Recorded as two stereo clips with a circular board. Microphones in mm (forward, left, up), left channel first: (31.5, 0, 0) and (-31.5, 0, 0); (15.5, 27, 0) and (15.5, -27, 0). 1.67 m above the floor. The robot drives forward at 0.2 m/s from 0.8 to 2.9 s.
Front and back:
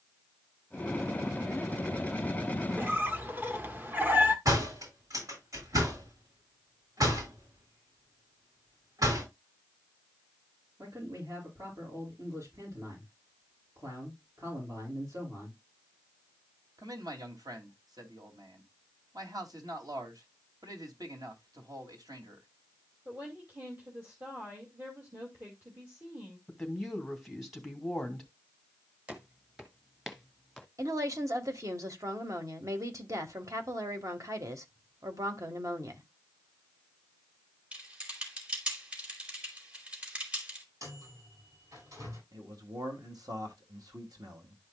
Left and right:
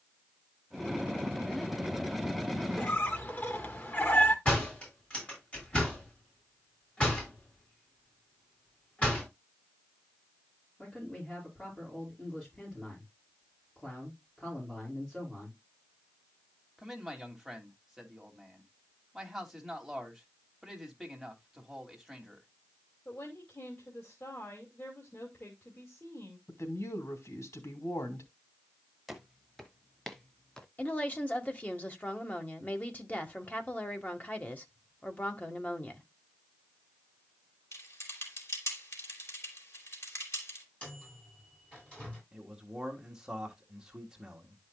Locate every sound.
2.8 s a squeak: 130° left, 1.2 m
4.5 s a door slam: 155° left, 7.5 m
10.8 s a man speaking: 160° left, 7.5 m
16.8 s a man speaking: straight behind, 2.5 m
23.1 s a woman speaking: 125° left, 2.5 m
26.5 s a woman speaking: 85° left, 2.5 m
29.1 s footsteps: 175° right, 1.7 m; by 30.7 s 65° left, 1.7 m
30.8 s a woman speaking: 150° left, 1.7 m
37.7 s typing on a keyboard: 110° left, 4 m
40.8 s a microwave: 155° left, 8 m
42.3 s a man speaking: 170° right, 1.8 m